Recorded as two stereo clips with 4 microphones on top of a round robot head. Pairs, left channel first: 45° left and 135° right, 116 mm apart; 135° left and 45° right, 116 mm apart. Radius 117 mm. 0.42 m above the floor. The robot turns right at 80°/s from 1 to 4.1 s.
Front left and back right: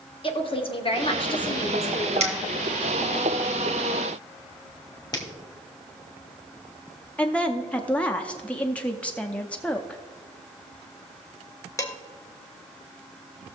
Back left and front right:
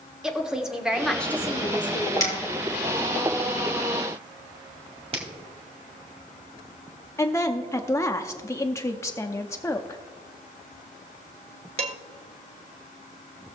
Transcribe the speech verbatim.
It will please me very much to see you, Miss Theodora. And then, at last, the intrigued Spaniard spoke.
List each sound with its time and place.
0.2 s a woman speaking: 40° left, 1.4 m; by 2.5 s 160° left, 1.4 m
2.2 s a finger snap: 160° right, 2 m; by 5.2 s 10° right, 2 m
7.2 s a woman speaking: 110° left, 0.8 m
11.8 s dishes clattering: 20° right, 1.5 m